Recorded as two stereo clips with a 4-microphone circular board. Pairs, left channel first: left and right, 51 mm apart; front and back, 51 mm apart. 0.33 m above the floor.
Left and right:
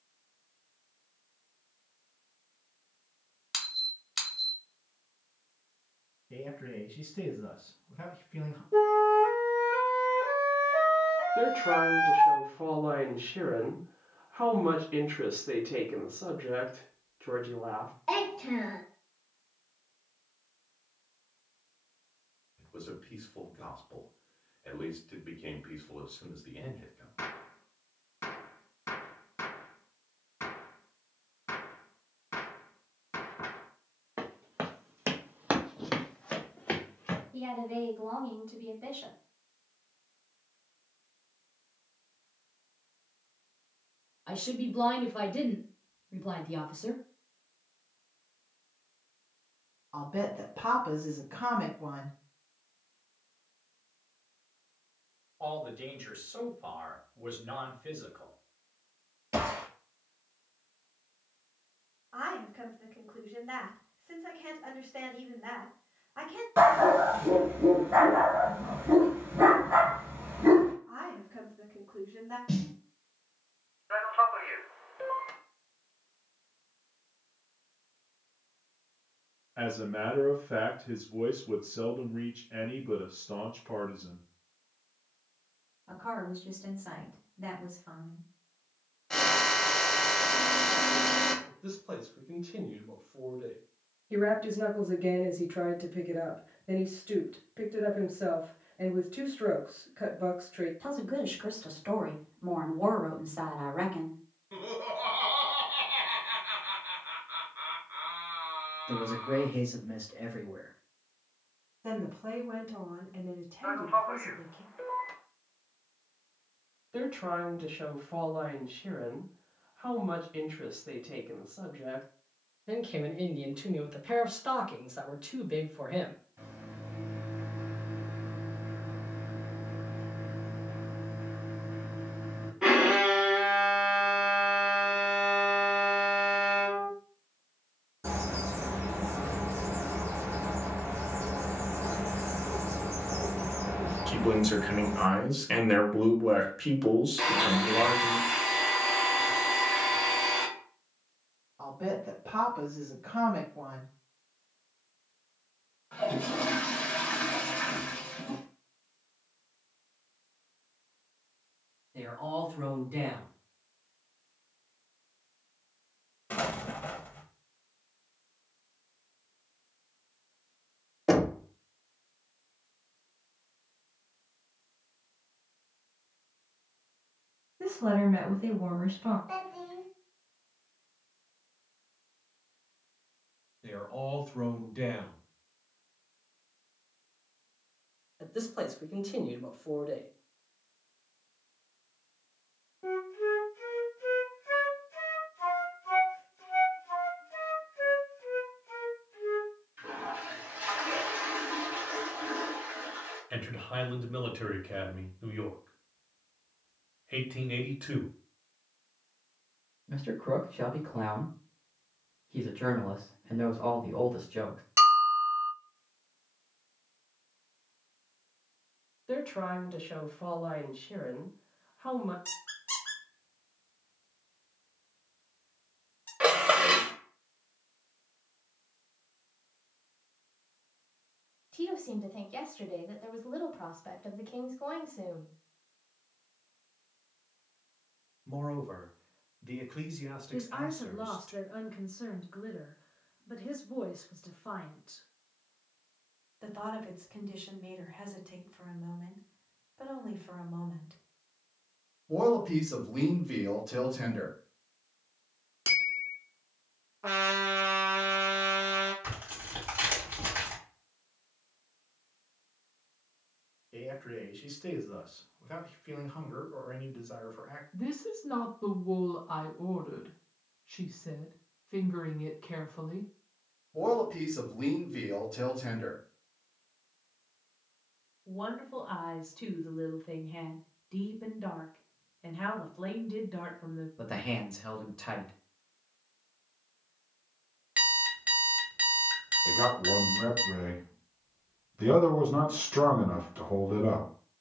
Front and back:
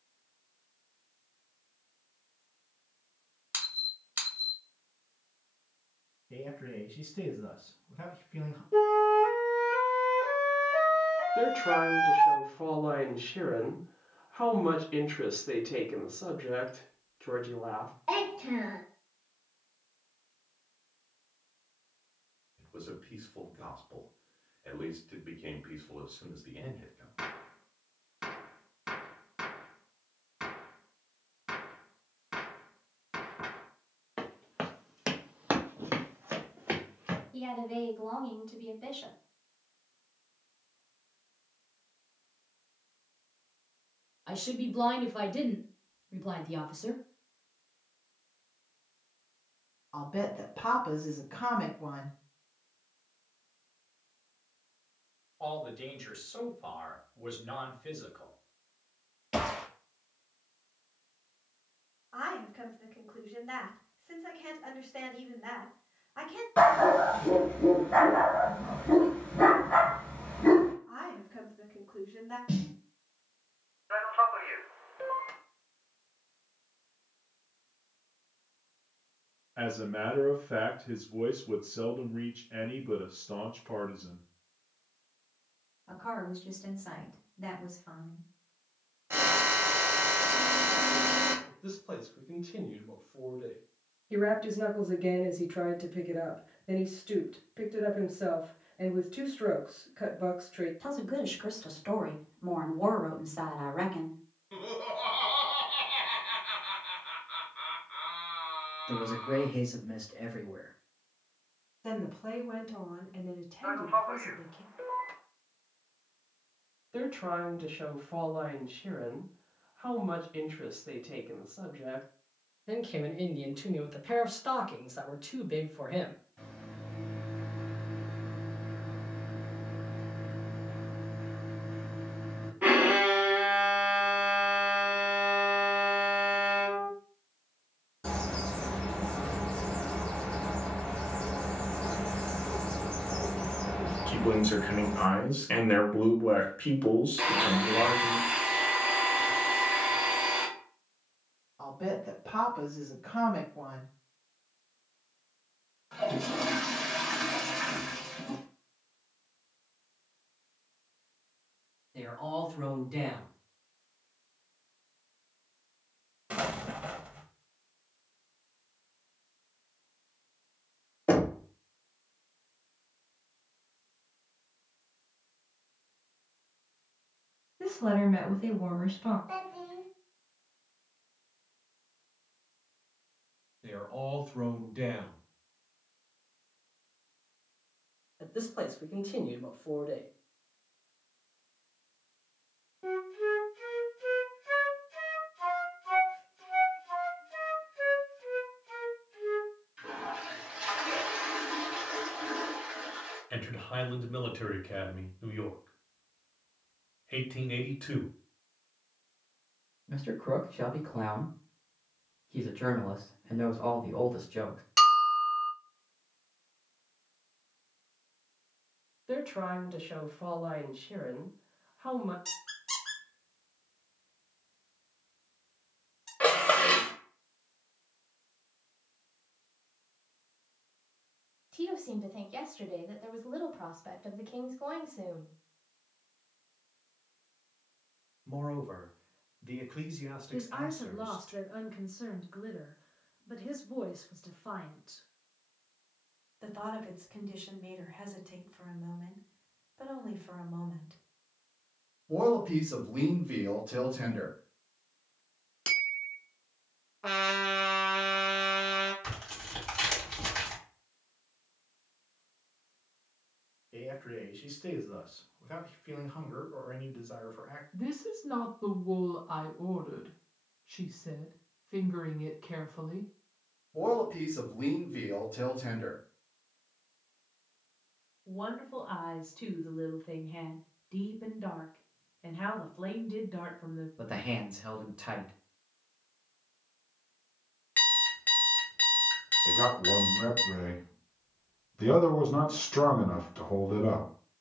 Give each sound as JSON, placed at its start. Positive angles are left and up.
{"t": 3.5, "sound": "a squeak", "azimuth_deg": -175, "distance_m": 1.0}
{"t": 6.3, "sound": "a man speaking", "azimuth_deg": 45, "distance_m": 1.7}
{"t": 8.7, "sound": "a flute", "azimuth_deg": -85, "distance_m": 1.5}
{"t": 11.3, "sound": "a woman speaking", "azimuth_deg": -70, "distance_m": 2.0}
{"t": 18.1, "sound": "a child speaking", "azimuth_deg": 155, "distance_m": 0.8}
{"t": 22.6, "sound": "a man speaking", "azimuth_deg": 135, "distance_m": 1.6}
{"t": 27.2, "sound": "a gunshot", "azimuth_deg": 100, "distance_m": 0.8}
{"t": 34.2, "sound": "footsteps", "azimuth_deg": -85, "distance_m": 1.2}
{"t": 37.3, "sound": "a woman speaking", "azimuth_deg": -85, "distance_m": 1.7}
{"t": 44.3, "sound": "a woman speaking", "azimuth_deg": 85, "distance_m": 1.0}
{"t": 49.9, "sound": "a woman speaking", "azimuth_deg": -65, "distance_m": 1.9}
{"t": 55.4, "sound": "a man speaking", "azimuth_deg": -80, "distance_m": 1.8}
{"t": 59.3, "sound": "a gunshot", "azimuth_deg": -95, "distance_m": 1.5}
{"t": 62.1, "sound": "a woman speaking", "azimuth_deg": -110, "distance_m": 1.8}
{"t": 66.6, "sound": "a dog barking", "azimuth_deg": -60, "distance_m": 1.6}
{"t": 70.9, "sound": "a woman speaking", "azimuth_deg": -75, "distance_m": 1.8}
{"t": 72.5, "sound": "a snare drum", "azimuth_deg": 160, "distance_m": 0.6}
{"t": 73.9, "sound": "a man speaking", "azimuth_deg": -155, "distance_m": 0.9}
{"t": 79.6, "sound": "a man speaking", "azimuth_deg": -135, "distance_m": 1.6}
{"t": 85.9, "sound": "a woman speaking", "azimuth_deg": -75, "distance_m": 1.8}
{"t": 89.1, "sound": "a drill", "azimuth_deg": 165, "distance_m": 0.7}
{"t": 91.5, "sound": "a man speaking", "azimuth_deg": -45, "distance_m": 0.9}
{"t": 94.1, "sound": "a woman speaking", "azimuth_deg": -120, "distance_m": 1.7}
{"t": 100.8, "sound": "a woman speaking", "azimuth_deg": -100, "distance_m": 1.6}
{"t": 104.5, "sound": "laughter", "azimuth_deg": -70, "distance_m": 2.5}
{"t": 108.9, "sound": "a man speaking", "azimuth_deg": -100, "distance_m": 1.7}
{"t": 111.8, "sound": "a woman speaking", "azimuth_deg": -75, "distance_m": 2.5}
{"t": 113.6, "sound": "a man speaking", "azimuth_deg": 175, "distance_m": 0.9}
{"t": 116.9, "sound": "a woman speaking", "azimuth_deg": -140, "distance_m": 1.6}
{"t": 122.7, "sound": "a man speaking", "azimuth_deg": -115, "distance_m": 0.9}
{"t": 126.4, "sound": "a microwave", "azimuth_deg": -70, "distance_m": 2.0}
{"t": 132.6, "sound": "a violin", "azimuth_deg": -160, "distance_m": 1.7}
{"t": 138.0, "sound": "a bird", "azimuth_deg": -65, "distance_m": 2.0}
{"t": 144.1, "sound": "a man speaking", "azimuth_deg": -5, "distance_m": 0.9}
{"t": 147.2, "sound": "a blender", "azimuth_deg": -165, "distance_m": 1.5}
{"t": 151.6, "sound": "a woman speaking", "azimuth_deg": -80, "distance_m": 1.3}
{"t": 155.9, "sound": "a toilet flushing", "azimuth_deg": 80, "distance_m": 0.8}
{"t": 161.9, "sound": "a man speaking", "azimuth_deg": -105, "distance_m": 2.0}
{"t": 166.3, "sound": "an explosion", "azimuth_deg": 125, "distance_m": 0.5}
{"t": 171.1, "sound": "knocking", "azimuth_deg": 0, "distance_m": 0.9}
{"t": 177.6, "sound": "a woman speaking", "azimuth_deg": -100, "distance_m": 2.0}
{"t": 179.3, "sound": "a child speaking", "azimuth_deg": -150, "distance_m": 0.9}
{"t": 183.6, "sound": "a man speaking", "azimuth_deg": 140, "distance_m": 1.0}
{"t": 188.2, "sound": "a man speaking", "azimuth_deg": 0, "distance_m": 1.0}
{"t": 192.8, "sound": "a flute", "azimuth_deg": 90, "distance_m": 0.6}
{"t": 199.8, "sound": "a toilet flushing", "azimuth_deg": -110, "distance_m": 2.5}
{"t": 203.3, "sound": "a man speaking", "azimuth_deg": -55, "distance_m": 1.0}
{"t": 209.9, "sound": "a man speaking", "azimuth_deg": -100, "distance_m": 1.4}
{"t": 214.8, "sound": "a bell", "azimuth_deg": -90, "distance_m": 0.6}
{"t": 219.1, "sound": "a woman speaking", "azimuth_deg": 125, "distance_m": 1.0}
{"t": 222.2, "sound": "a squeak", "azimuth_deg": 80, "distance_m": 1.2}
{"t": 226.2, "sound": "dishes clattering", "azimuth_deg": -40, "distance_m": 0.6}
{"t": 231.5, "sound": "a woman speaking", "azimuth_deg": 125, "distance_m": 1.8}
{"t": 238.3, "sound": "a man speaking", "azimuth_deg": -155, "distance_m": 1.0}
{"t": 240.3, "sound": "a woman speaking", "azimuth_deg": 75, "distance_m": 1.0}
{"t": 246.4, "sound": "a woman speaking", "azimuth_deg": -135, "distance_m": 1.2}
{"t": 252.1, "sound": "a man speaking", "azimuth_deg": -165, "distance_m": 0.9}
{"t": 255.7, "sound": "a bell", "azimuth_deg": -65, "distance_m": 0.8}
{"t": 257.0, "sound": "a trumpet", "azimuth_deg": -95, "distance_m": 1.0}
{"t": 259.0, "sound": "tearing paper", "azimuth_deg": -75, "distance_m": 2.5}
{"t": 263.7, "sound": "a man speaking", "azimuth_deg": 30, "distance_m": 1.2}
{"t": 267.7, "sound": "a woman speaking", "azimuth_deg": 115, "distance_m": 0.9}
{"t": 273.7, "sound": "a man speaking", "azimuth_deg": 25, "distance_m": 1.2}
{"t": 278.3, "sound": "a woman speaking", "azimuth_deg": 30, "distance_m": 0.9}
{"t": 284.0, "sound": "a man speaking", "azimuth_deg": 145, "distance_m": 1.0}
{"t": 287.8, "sound": "an alarm clock", "azimuth_deg": -40, "distance_m": 0.9}
{"t": 289.4, "sound": "a man speaking", "azimuth_deg": -65, "distance_m": 1.6}